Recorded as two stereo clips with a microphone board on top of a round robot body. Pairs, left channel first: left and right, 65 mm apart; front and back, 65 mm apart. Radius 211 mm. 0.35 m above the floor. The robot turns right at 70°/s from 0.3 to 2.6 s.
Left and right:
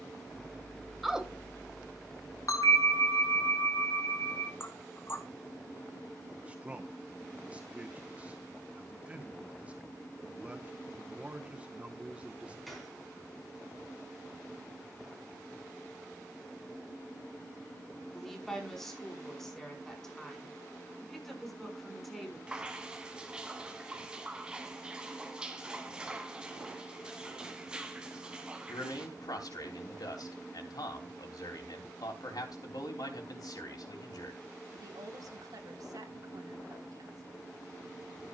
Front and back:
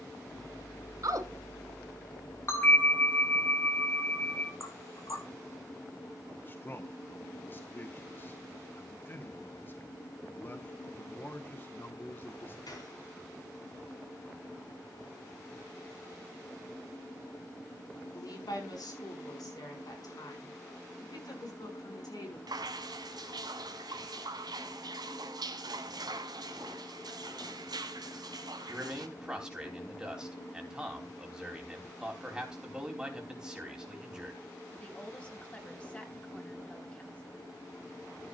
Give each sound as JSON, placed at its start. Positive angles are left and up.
{"t": 1.0, "sound": "a woman speaking", "azimuth_deg": 180, "distance_m": 2.0}
{"t": 2.5, "sound": "a bell", "azimuth_deg": 55, "distance_m": 2.5}
{"t": 4.6, "sound": "knocking", "azimuth_deg": 40, "distance_m": 2.0}
{"t": 6.4, "sound": "a man speaking", "azimuth_deg": -30, "distance_m": 1.7}
{"t": 12.7, "sound": "a gunshot", "azimuth_deg": 0, "distance_m": 5.5}
{"t": 18.1, "sound": "a woman speaking", "azimuth_deg": 5, "distance_m": 5.5}
{"t": 21.0, "sound": "a woman speaking", "azimuth_deg": 0, "distance_m": 6.5}
{"t": 22.5, "sound": "dripping", "azimuth_deg": -170, "distance_m": 0.7}
{"t": 28.7, "sound": "a man speaking", "azimuth_deg": 105, "distance_m": 4.0}
{"t": 34.7, "sound": "a woman speaking", "azimuth_deg": -70, "distance_m": 4.0}